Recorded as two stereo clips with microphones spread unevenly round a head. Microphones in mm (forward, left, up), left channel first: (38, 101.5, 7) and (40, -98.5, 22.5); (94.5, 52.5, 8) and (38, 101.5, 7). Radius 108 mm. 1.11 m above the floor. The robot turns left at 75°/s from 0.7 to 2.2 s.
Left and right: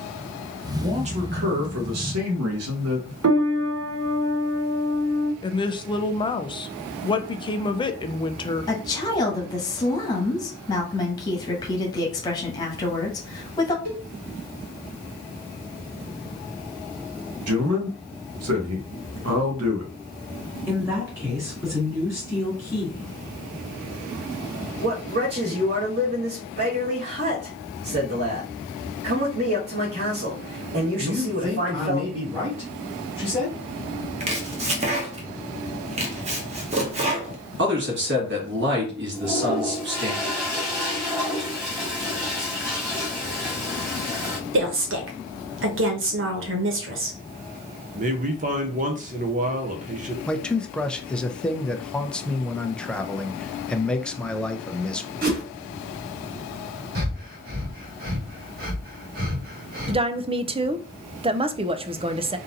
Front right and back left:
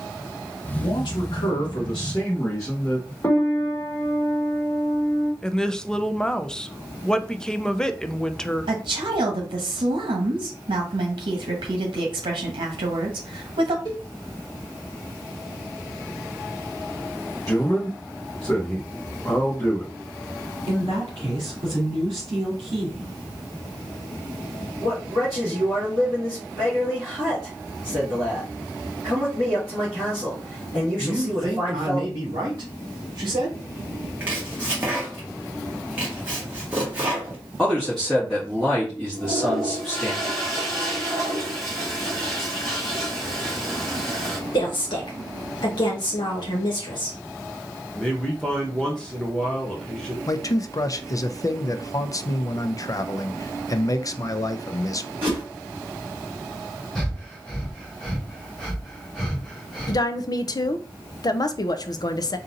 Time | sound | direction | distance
0.8 | a man speaking | 10° right | 1.1 m
3.2 | a piano | 120° right | 0.7 m
5.4 | a woman speaking | 35° left | 0.6 m
8.7 | a woman speaking | 165° left | 1.1 m
13.8 | a cowbell | 105° right | 1.6 m
17.5 | a man speaking | 115° right | 1.1 m
20.7 | a woman speaking | 170° right | 2 m
24.8 | a man speaking | 135° right | 1.9 m
31.0 | a man speaking | 170° right | 1.3 m
34.2 | chopping | 145° right | 0.7 m
37.6 | a man speaking | 130° right | 1.8 m
39.1 | a toilet flushing | 160° right | 2 m
44.5 | a woman speaking | 70° right | 1.3 m
48.0 | a man speaking | 120° right | 0.8 m
50.3 | a man speaking | 5° left | 0.7 m
55.2 | a whoosh | 145° right | 2 m
57.0 | breathing | 130° right | 1.3 m
59.9 | a woman speaking | 25° right | 0.6 m